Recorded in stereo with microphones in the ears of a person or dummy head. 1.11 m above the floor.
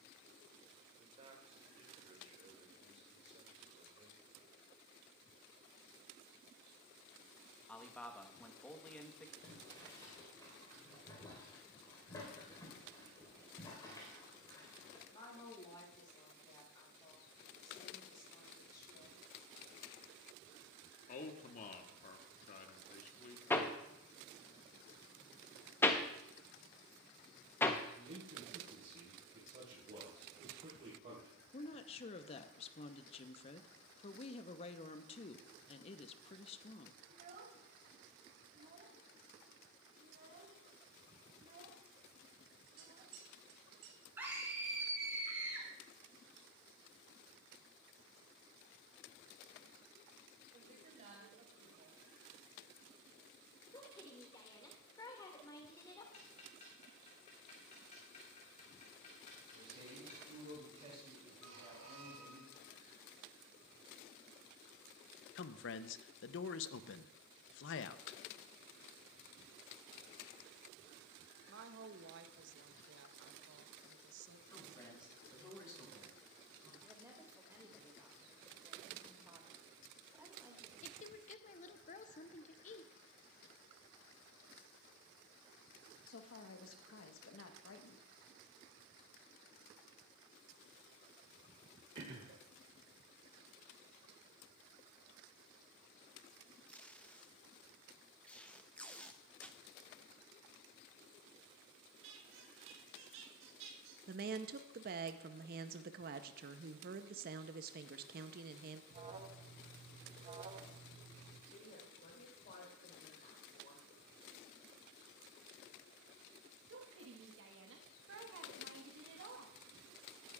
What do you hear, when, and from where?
1.0 s a man speaking: 40° right (ahead or behind), 2 m
7.7 s a man speaking: 5° left (ahead or behind), 1.2 m
9.4 s boiling: 20° left (ahead or behind), 4 m
15.1 s a woman speaking: 25° left (ahead or behind), 6 m
21.1 s a man speaking: 45° left (ahead or behind), 1.0 m
23.5 s hammering: 10° left (ahead or behind), 0.8 m
27.9 s a man speaking: 40° right (ahead or behind), 4 m
31.5 s a woman speaking: 35° left (ahead or behind), 0.7 m
37.1 s a child speaking: 50° right (ahead or behind), 1.7 m
42.7 s scissors: 70° right (ahead or behind), 2.5 m
44.2 s a scream: 15° right (ahead or behind), 3 m
50.5 s a woman speaking: 40° right (ahead or behind), 3 m
53.7 s a woman speaking: 20° left (ahead or behind), 2 m
56.1 s ticking: 35° left (ahead or behind), 4.5 m
59.5 s a man speaking: 35° right (ahead or behind), 5 m
61.4 s a squeak: 85° right, 1.4 m
65.3 s a man speaking: 60° left (ahead or behind), 0.6 m
71.5 s a woman speaking: 65° right (ahead or behind), 0.9 m
74.5 s a man speaking: 20° left (ahead or behind), 7 m
76.8 s a woman speaking: 15° right (ahead or behind), 2.0 m
80.8 s a woman speaking: 35° left (ahead or behind), 0.7 m
86.1 s a woman speaking: 65° left (ahead or behind), 1.2 m
92.0 s throat clearing: 30° right (ahead or behind), 0.9 m
96.7 s tape being pulled: 5° left (ahead or behind), 0.6 m
102.0 s a squeak: 70° right (ahead or behind), 2.5 m
104.1 s a woman speaking: 45° right (ahead or behind), 0.6 m
108.9 s an alarm: 30° right (ahead or behind), 0.8 m
111.5 s a woman speaking: 40° left (ahead or behind), 3.5 m
116.7 s a woman speaking: 65° right (ahead or behind), 1.4 m